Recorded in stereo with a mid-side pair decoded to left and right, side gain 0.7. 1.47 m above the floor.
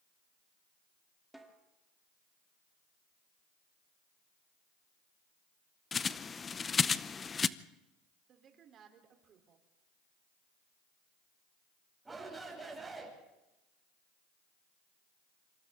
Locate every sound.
1.3 s a snare drum: 5° right, 3 m
5.9 s a bird: 25° left, 0.8 m
8.3 s a woman speaking: 40° right, 4 m
12.1 s a shout: 15° right, 9 m